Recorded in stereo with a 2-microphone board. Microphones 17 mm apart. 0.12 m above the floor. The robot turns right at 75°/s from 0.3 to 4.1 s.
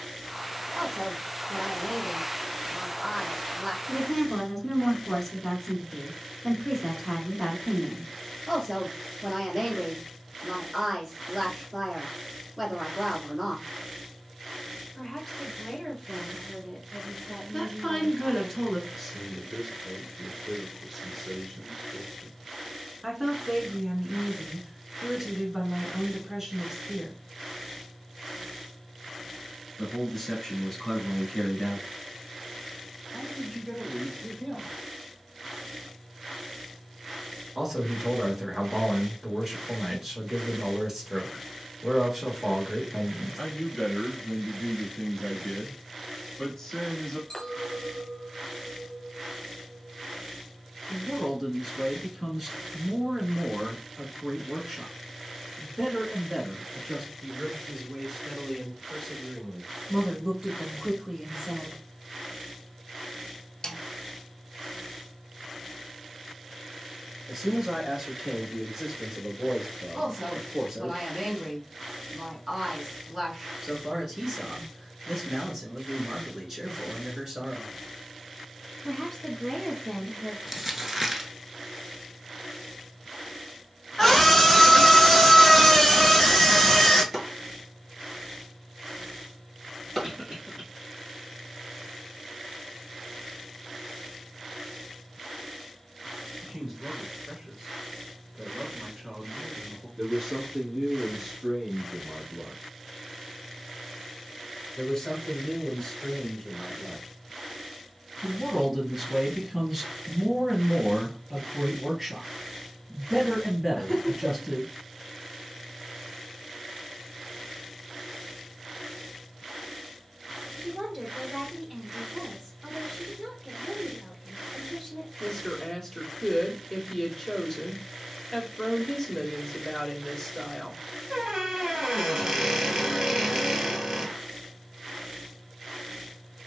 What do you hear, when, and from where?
0.7 s a woman speaking: 20° right (ahead or behind), 1.1 m; by 3.8 s 20° left (ahead or behind), 1.1 m
3.9 s a woman speaking: 5° left (ahead or behind), 1.1 m; by 8.1 s 10° left (ahead or behind), 1.1 m
8.5 s a woman speaking: 20° right (ahead or behind), 1.8 m
14.9 s a woman speaking: 20° left (ahead or behind), 1.6 m
17.5 s a woman speaking: 10° left (ahead or behind), 1.1 m
18.9 s a man speaking: 10° right (ahead or behind), 1.9 m
23.0 s a woman speaking: 25° right (ahead or behind), 1.3 m
29.8 s a man speaking: 10° left (ahead or behind), 1.3 m
33.1 s a man speaking: 10° right (ahead or behind), 1.9 m
37.5 s a man speaking: 25° right (ahead or behind), 1.3 m
43.4 s a man speaking: 20° left (ahead or behind), 1.2 m
47.3 s a clink: 40° left (ahead or behind), 1.3 m
50.9 s a man speaking: 15° right (ahead or behind), 1.1 m
57.2 s a man speaking: centre (ahead or behind), 1.2 m
59.9 s a woman speaking: 25° right (ahead or behind), 1.4 m
63.6 s a snare drum: 40° left (ahead or behind), 0.7 m
67.3 s a man speaking: 30° right (ahead or behind), 1.4 m
69.9 s a woman speaking: 20° right (ahead or behind), 1.7 m
73.6 s a man speaking: 25° right (ahead or behind), 1.5 m
78.8 s a woman speaking: 10° left (ahead or behind), 1.4 m
80.5 s crumpling: 15° right (ahead or behind), 0.6 m
84.0 s a scream: 15° left (ahead or behind), 1.1 m
87.1 s chopping: 10° right (ahead or behind), 1.9 m
90.0 s a cough: 25° right (ahead or behind), 2.0 m
96.4 s a man speaking: 30° right (ahead or behind), 1.3 m
100.0 s a man speaking: 25° right (ahead or behind), 1.2 m
104.8 s a man speaking: 35° left (ahead or behind), 1.3 m
108.2 s a man speaking: 10° right (ahead or behind), 1.9 m
113.8 s laughter: 10° left (ahead or behind), 1.3 m
120.6 s a woman speaking: 15° right (ahead or behind), 1.5 m
125.2 s a woman speaking: 25° left (ahead or behind), 1.1 m
131.1 s a squeak: 50° right (ahead or behind), 0.9 m